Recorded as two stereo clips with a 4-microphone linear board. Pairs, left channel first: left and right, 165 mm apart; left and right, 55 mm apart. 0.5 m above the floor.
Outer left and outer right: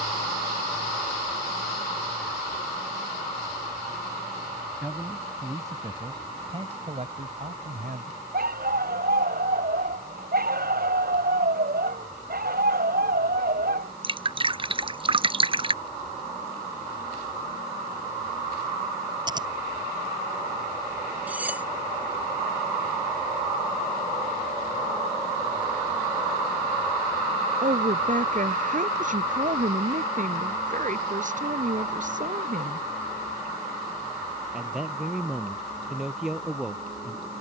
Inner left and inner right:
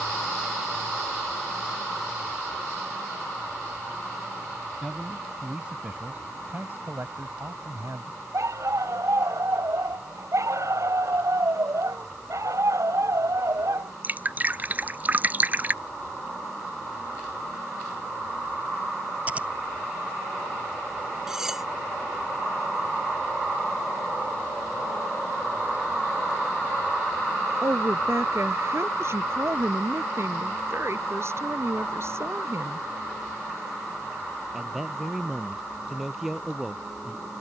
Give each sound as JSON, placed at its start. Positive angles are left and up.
{"t": 4.8, "sound": "a man speaking", "side_deg": -10}
{"t": 8.3, "sound": "a dog barking", "side_deg": -65}
{"t": 14.0, "sound": "dripping", "side_deg": -35}
{"t": 19.3, "sound": "scissors", "side_deg": -25}
{"t": 21.3, "sound": "cutlery clinking", "side_deg": -10}
{"t": 27.6, "sound": "a woman speaking", "side_deg": -50}
{"t": 34.5, "sound": "a man speaking", "side_deg": -5}